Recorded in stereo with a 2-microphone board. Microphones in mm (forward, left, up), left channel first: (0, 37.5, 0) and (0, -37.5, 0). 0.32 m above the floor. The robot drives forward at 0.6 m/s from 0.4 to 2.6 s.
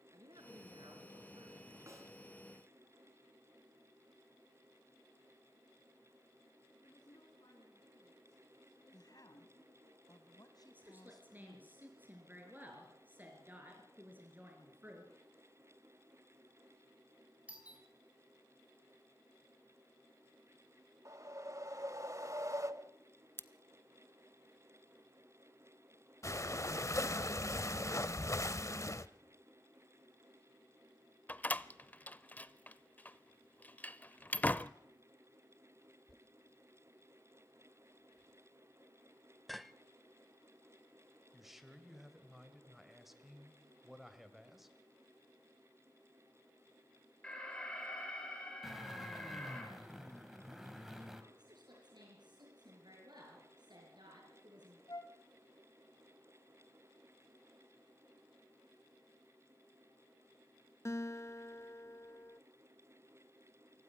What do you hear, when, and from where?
0.1 s a man speaking: 75° right (ahead or behind), 4.5 m
1.9 s a snare drum: 45° right (ahead or behind), 4 m
6.8 s a woman speaking: 70° left (ahead or behind), 4 m
8.9 s a woman speaking: 60° left (ahead or behind), 1.9 m
10.7 s a woman speaking: 25° right (ahead or behind), 4 m
17.5 s a doorbell: 20° right (ahead or behind), 4 m
21.1 s a whoosh: 45° right (ahead or behind), 0.8 m
23.4 s scissors: 30° left (ahead or behind), 0.7 m
26.2 s breathing: 45° left (ahead or behind), 0.7 m
31.3 s a door slam: 25° left (ahead or behind), 0.6 m
36.1 s knocking: centre (ahead or behind), 0.6 m
41.3 s a man speaking: 5° right (ahead or behind), 1.7 m
47.2 s an alarm: 10° left (ahead or behind), 5 m
48.6 s a drill: 5° right (ahead or behind), 2.5 m
51.3 s a woman speaking: 75° right (ahead or behind), 6 m
54.9 s a flute: 60° left (ahead or behind), 1.2 m
60.9 s a guitar: 40° left (ahead or behind), 0.6 m